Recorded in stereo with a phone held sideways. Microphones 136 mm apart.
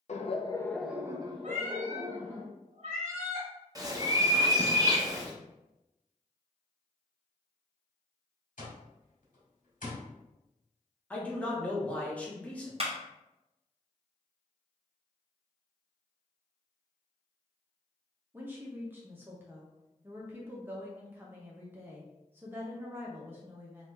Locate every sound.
0.1 s laughter: 55° left (ahead or behind), 0.7 m; by 2.4 s 55° right (ahead or behind), 1.6 m
1.4 s a cat meowing: 70° right (ahead or behind), 1.7 m
3.8 s a bird: 25° right (ahead or behind), 0.6 m
8.6 s an alarm clock: 75° left (ahead or behind), 1.8 m
11.1 s a man speaking: 10° left (ahead or behind), 0.9 m
12.8 s a clap: 45° right (ahead or behind), 1.1 m
18.3 s a woman speaking: 15° right (ahead or behind), 0.7 m